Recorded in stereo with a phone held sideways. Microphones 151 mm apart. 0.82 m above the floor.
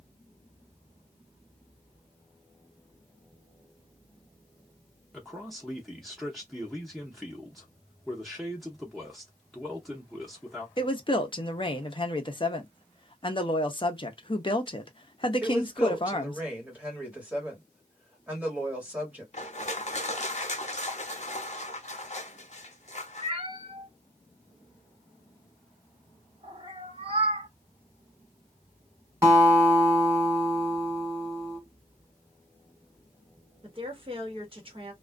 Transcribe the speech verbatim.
Across Lethe stretched the Elysian fields, where the shades of the blessed dwelt in bliss without... It was built in the reign of Henry the Seventh, and the loyal subject who built it had the it king's coat of arms. It was built in the reign of Henry the Seventh, and the loyal subject... But their failure to trans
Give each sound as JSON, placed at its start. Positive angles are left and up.
{"t": 5.1, "sound": "a man speaking", "side_deg": 0, "distance_m": 0.7}
{"t": 10.8, "sound": "a woman speaking", "side_deg": 35, "distance_m": 0.5}
{"t": 15.4, "sound": "a woman speaking", "side_deg": -10, "distance_m": 1.5}
{"t": 19.3, "sound": "crushing", "side_deg": 50, "distance_m": 0.5}
{"t": 23.2, "sound": "a cat meowing", "side_deg": -40, "distance_m": 0.6}
{"t": 29.2, "sound": "a guitar", "side_deg": -15, "distance_m": 1.7}
{"t": 33.6, "sound": "a woman speaking", "side_deg": -35, "distance_m": 1.1}